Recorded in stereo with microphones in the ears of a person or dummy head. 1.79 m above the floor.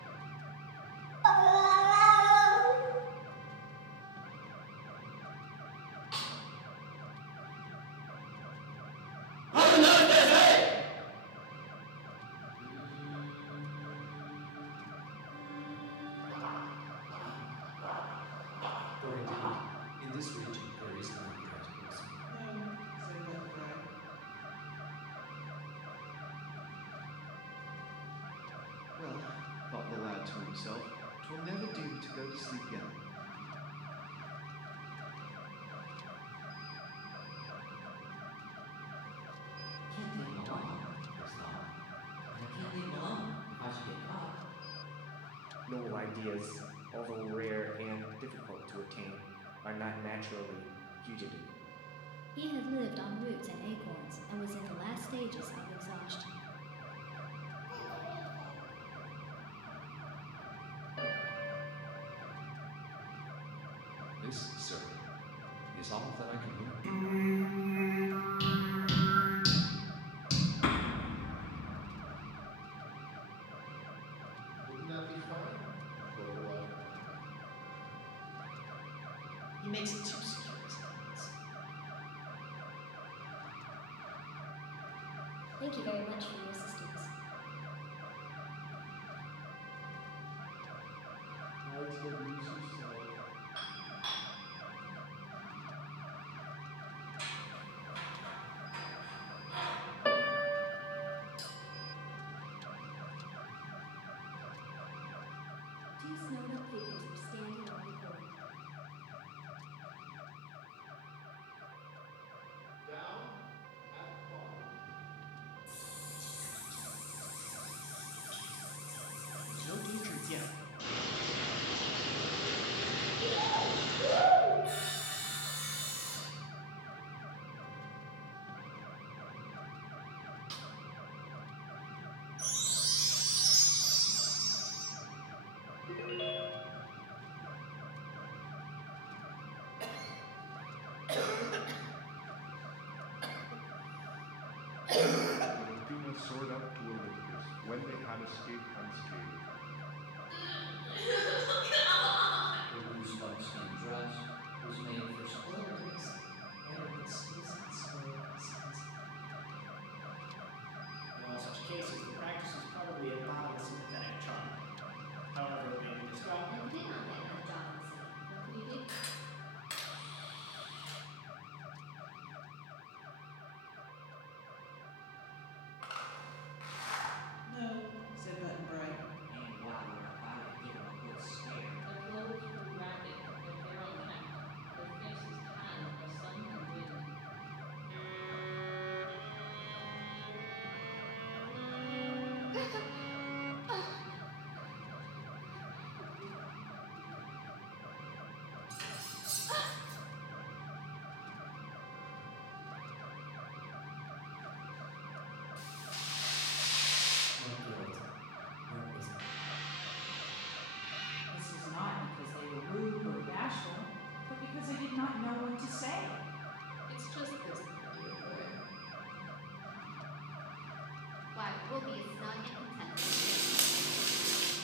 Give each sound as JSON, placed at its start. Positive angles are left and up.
{"t": 1.2, "sound": "a scream", "side_deg": -65, "distance_m": 0.7}
{"t": 6.1, "sound": "a snare drum", "side_deg": -5, "distance_m": 2.5}
{"t": 9.5, "sound": "a shout", "side_deg": -85, "distance_m": 0.9}
{"t": 12.6, "sound": "singing", "side_deg": -35, "distance_m": 2.5}
{"t": 16.3, "sound": "running footsteps", "side_deg": -45, "distance_m": 3.5}
{"t": 19.0, "sound": "a man speaking", "side_deg": -60, "distance_m": 1.9}
{"t": 22.2, "sound": "a woman speaking", "side_deg": -65, "distance_m": 2.0}
{"t": 29.0, "sound": "a man speaking", "side_deg": -5, "distance_m": 0.5}
{"t": 39.8, "sound": "a man speaking", "side_deg": 90, "distance_m": 1.4}
{"t": 45.7, "sound": "a man speaking", "side_deg": -15, "distance_m": 0.7}
{"t": 52.4, "sound": "a woman speaking", "side_deg": -50, "distance_m": 0.7}
{"t": 57.7, "sound": "a child speaking", "side_deg": 20, "distance_m": 3.0}
{"t": 61.0, "sound": "a piano", "side_deg": 30, "distance_m": 2.0}
{"t": 64.2, "sound": "a man speaking", "side_deg": -35, "distance_m": 0.7}
{"t": 66.8, "sound": "singing", "side_deg": -55, "distance_m": 0.8}
{"t": 68.4, "sound": "tapping", "side_deg": 70, "distance_m": 3.0}
{"t": 70.6, "sound": "an explosion", "side_deg": 80, "distance_m": 0.6}
{"t": 74.7, "sound": "a man speaking", "side_deg": -50, "distance_m": 3.5}
{"t": 79.6, "sound": "a man speaking", "side_deg": 40, "distance_m": 1.2}
{"t": 85.6, "sound": "a woman speaking", "side_deg": 35, "distance_m": 1.2}
{"t": 91.7, "sound": "a man speaking", "side_deg": 5, "distance_m": 0.6}
{"t": 93.6, "sound": "dishes clattering", "side_deg": -25, "distance_m": 1.4}
{"t": 97.2, "sound": "scissors", "side_deg": -65, "distance_m": 2.5}
{"t": 100.0, "sound": "a piano", "side_deg": 15, "distance_m": 0.7}
{"t": 101.4, "sound": "a bell", "side_deg": 60, "distance_m": 3.5}
{"t": 106.0, "sound": "a woman speaking", "side_deg": -55, "distance_m": 0.8}
{"t": 112.9, "sound": "a man speaking", "side_deg": -50, "distance_m": 2.5}
{"t": 115.7, "sound": "a running tap", "side_deg": 55, "distance_m": 3.0}
{"t": 119.5, "sound": "a man speaking", "side_deg": 65, "distance_m": 0.6}
{"t": 120.8, "sound": "boiling", "side_deg": 80, "distance_m": 3.0}
{"t": 123.2, "sound": "a bird", "side_deg": -35, "distance_m": 2.5}
{"t": 124.6, "sound": "sawing", "side_deg": 5, "distance_m": 0.6}
{"t": 130.5, "sound": "a snare drum", "side_deg": -35, "distance_m": 1.0}
{"t": 132.4, "sound": "a chime", "side_deg": -50, "distance_m": 2.5}
{"t": 135.9, "sound": "a ringtone", "side_deg": 20, "distance_m": 0.7}
{"t": 139.8, "sound": "a cough", "side_deg": -45, "distance_m": 0.9}
{"t": 145.6, "sound": "a man speaking", "side_deg": 10, "distance_m": 0.6}
{"t": 150.3, "sound": "crying", "side_deg": 65, "distance_m": 2.5}
{"t": 152.7, "sound": "a man speaking", "side_deg": 15, "distance_m": 1.8}
{"t": 155.4, "sound": "a man speaking", "side_deg": 65, "distance_m": 3.5}
{"t": 161.2, "sound": "a man speaking", "side_deg": -75, "distance_m": 1.2}
{"t": 166.5, "sound": "a woman speaking", "side_deg": -65, "distance_m": 1.1}
{"t": 168.9, "sound": "a camera shutter", "side_deg": 35, "distance_m": 1.5}
{"t": 175.8, "sound": "a zipper", "side_deg": 25, "distance_m": 0.7}
{"t": 177.5, "sound": "a woman speaking", "side_deg": 55, "distance_m": 1.4}
{"t": 179.3, "sound": "a man speaking", "side_deg": 20, "distance_m": 3.5}
{"t": 181.8, "sound": "a woman speaking", "side_deg": -30, "distance_m": 2.5}
{"t": 187.9, "sound": "a violin", "side_deg": -55, "distance_m": 0.6}
{"t": 192.5, "sound": "a gasp", "side_deg": -15, "distance_m": 0.5}
{"t": 198.7, "sound": "cutlery clinking", "side_deg": -60, "distance_m": 2.5}
{"t": 205.6, "sound": "keys jangling", "side_deg": 30, "distance_m": 1.1}
{"t": 207.4, "sound": "a man speaking", "side_deg": -65, "distance_m": 2.0}
{"t": 209.2, "sound": "a squeak", "side_deg": -5, "distance_m": 1.0}
{"t": 211.3, "sound": "a woman speaking", "side_deg": 20, "distance_m": 0.9}
{"t": 216.9, "sound": "a woman speaking", "side_deg": 65, "distance_m": 1.4}
{"t": 221.3, "sound": "a woman speaking", "side_deg": 0, "distance_m": 1.1}
{"t": 223.0, "sound": "frying", "side_deg": -20, "distance_m": 0.7}